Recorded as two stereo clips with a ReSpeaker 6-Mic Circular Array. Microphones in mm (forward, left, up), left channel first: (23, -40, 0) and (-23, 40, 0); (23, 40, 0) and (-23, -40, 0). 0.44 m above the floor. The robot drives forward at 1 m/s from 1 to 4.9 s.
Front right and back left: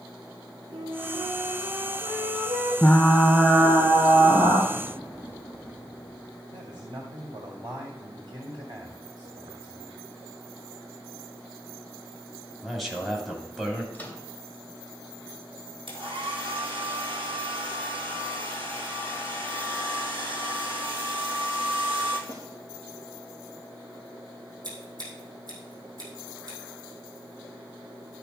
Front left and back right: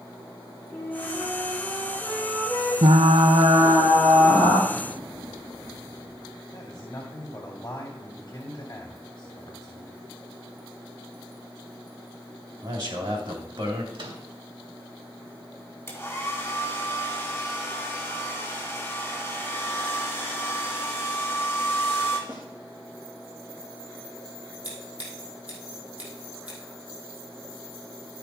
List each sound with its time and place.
0.7 s a flute: 135° left, 3 m; by 2.7 s 150° left, 4.5 m
2.8 s frying: 135° right, 0.7 m; by 4.6 s 170° right, 2.5 m
4.7 s an explosion: 170° right, 2 m; by 6.4 s 175° right, 2 m
6.5 s a man speaking: 110° left, 2 m
12.6 s a man speaking: 150° right, 2.5 m
13.9 s a microwave: 125° right, 1.7 m
15.9 s a hair dryer: 125° left, 3 m
22.3 s a snare drum: 170° left, 2 m
24.6 s scissors: 165° left, 3.5 m